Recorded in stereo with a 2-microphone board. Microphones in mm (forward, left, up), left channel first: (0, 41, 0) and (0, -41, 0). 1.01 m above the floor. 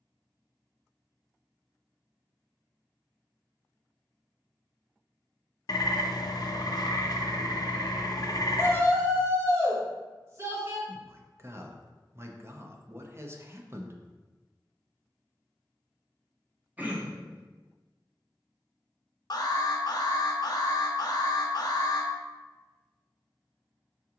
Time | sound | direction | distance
5.7 | a bird | 50° left (ahead or behind) | 0.5 m
8.6 | a shout | 35° right (ahead or behind) | 1.6 m
10.9 | a man speaking | 30° right (ahead or behind) | 0.6 m
16.8 | throat clearing | 20° right (ahead or behind) | 0.8 m
19.3 | an alarm | 55° left (ahead or behind) | 0.8 m